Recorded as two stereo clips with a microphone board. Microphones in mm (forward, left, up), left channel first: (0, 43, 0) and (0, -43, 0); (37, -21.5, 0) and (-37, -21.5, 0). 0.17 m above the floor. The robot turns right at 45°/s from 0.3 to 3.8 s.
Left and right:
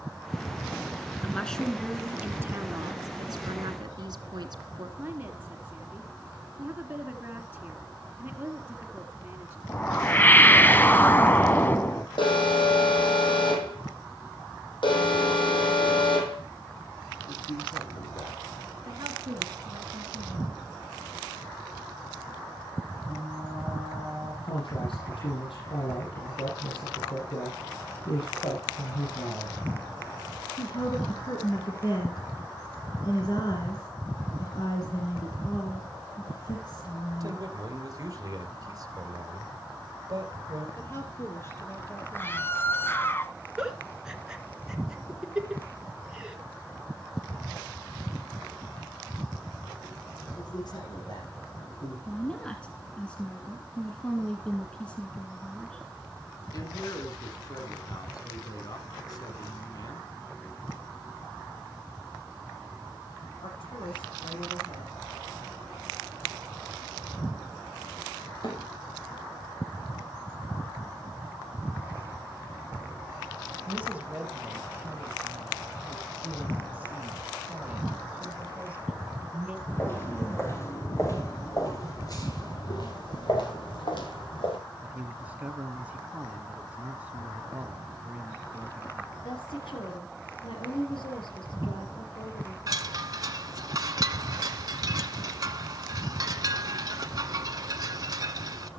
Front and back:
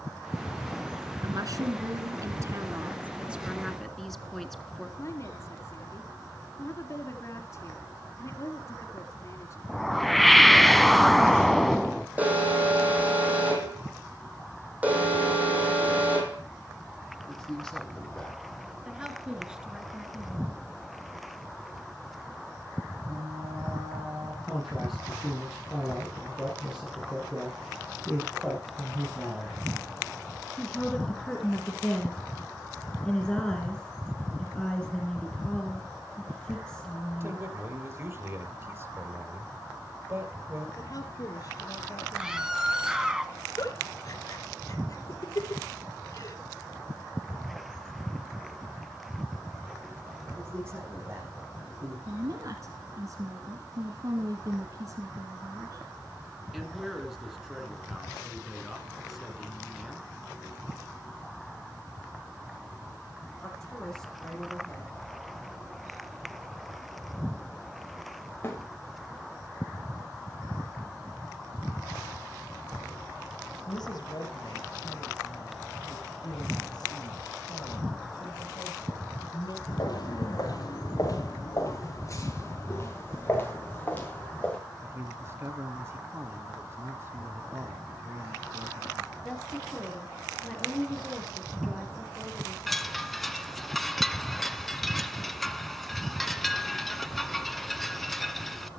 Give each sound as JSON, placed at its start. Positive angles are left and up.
{"t": 1.2, "sound": "a woman speaking", "azimuth_deg": 160, "distance_m": 1.7}
{"t": 5.0, "sound": "a woman speaking", "azimuth_deg": -25, "distance_m": 2.0}
{"t": 9.7, "sound": "a whoosh", "azimuth_deg": 85, "distance_m": 0.8}
{"t": 12.2, "sound": "an alarm", "azimuth_deg": 110, "distance_m": 4.0}
{"t": 17.2, "sound": "a man speaking", "azimuth_deg": 80, "distance_m": 6.0}
{"t": 18.9, "sound": "a woman speaking", "azimuth_deg": -105, "distance_m": 2.5}
{"t": 23.1, "sound": "frying", "azimuth_deg": -150, "distance_m": 4.5}
{"t": 24.4, "sound": "a man speaking", "azimuth_deg": 90, "distance_m": 6.5}
{"t": 30.6, "sound": "a woman speaking", "azimuth_deg": 75, "distance_m": 2.5}
{"t": 37.2, "sound": "a man speaking", "azimuth_deg": -130, "distance_m": 3.0}
{"t": 40.8, "sound": "a woman speaking", "azimuth_deg": 30, "distance_m": 3.5}
{"t": 42.1, "sound": "a scream", "azimuth_deg": 110, "distance_m": 1.6}
{"t": 43.6, "sound": "a giggle", "azimuth_deg": -10, "distance_m": 2.0}
{"t": 50.3, "sound": "a man speaking", "azimuth_deg": 125, "distance_m": 9.0}
{"t": 52.1, "sound": "a woman speaking", "azimuth_deg": 165, "distance_m": 1.5}
{"t": 56.5, "sound": "a man speaking", "azimuth_deg": 95, "distance_m": 2.5}
{"t": 63.4, "sound": "a woman speaking", "azimuth_deg": 80, "distance_m": 9.0}
{"t": 68.4, "sound": "a thud", "azimuth_deg": 60, "distance_m": 4.5}
{"t": 73.7, "sound": "a woman speaking", "azimuth_deg": -15, "distance_m": 3.0}
{"t": 79.7, "sound": "footsteps", "azimuth_deg": 25, "distance_m": 6.0}
{"t": 84.8, "sound": "a man speaking", "azimuth_deg": -150, "distance_m": 1.5}
{"t": 89.2, "sound": "a woman speaking", "azimuth_deg": 90, "distance_m": 3.5}
{"t": 92.7, "sound": "a chime", "azimuth_deg": -90, "distance_m": 0.9}